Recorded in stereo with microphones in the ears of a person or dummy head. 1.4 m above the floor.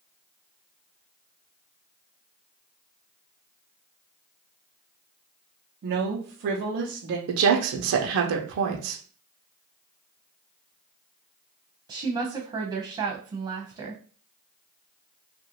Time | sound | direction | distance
5.8 | a woman speaking | 50° right (ahead or behind) | 0.8 m
7.3 | a woman speaking | 80° right | 0.7 m
11.9 | a woman speaking | 25° right (ahead or behind) | 0.6 m